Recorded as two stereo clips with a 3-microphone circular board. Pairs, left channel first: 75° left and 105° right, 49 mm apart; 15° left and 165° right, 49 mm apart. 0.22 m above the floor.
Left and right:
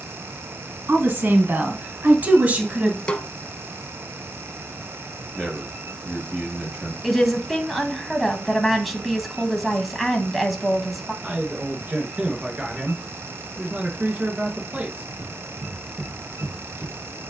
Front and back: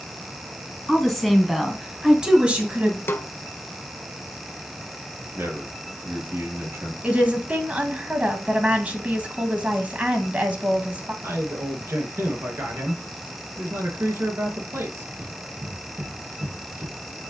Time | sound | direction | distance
0.9 | a woman speaking | 70° right | 2.5 m
3.1 | a snare drum | 15° left | 0.8 m
5.3 | a man speaking | 175° right | 4 m
7.0 | a woman speaking | 170° left | 1.3 m
11.2 | a man speaking | 160° right | 3 m
15.2 | running footsteps | 175° right | 3.5 m